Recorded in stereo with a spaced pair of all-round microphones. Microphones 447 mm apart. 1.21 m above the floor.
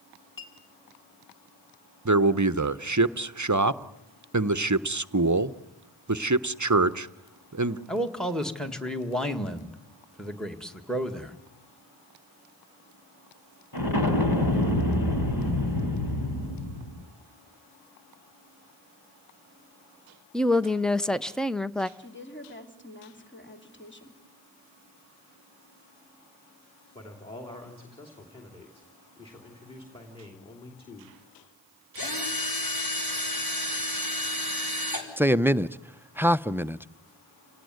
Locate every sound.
0.4 s a clink: 40° left (ahead or behind), 3.5 m
2.0 s a man speaking: 40° right (ahead or behind), 0.7 m
7.9 s a man speaking: centre (ahead or behind), 1.8 m
13.7 s an explosion: 50° left (ahead or behind), 3 m
20.3 s a woman speaking: centre (ahead or behind), 0.6 m
22.0 s a woman speaking: 25° left (ahead or behind), 2.5 m
26.9 s a man speaking: 10° left (ahead or behind), 3 m
31.9 s a drill: 45° left (ahead or behind), 4.5 m
35.2 s a man speaking: 5° right (ahead or behind), 0.5 m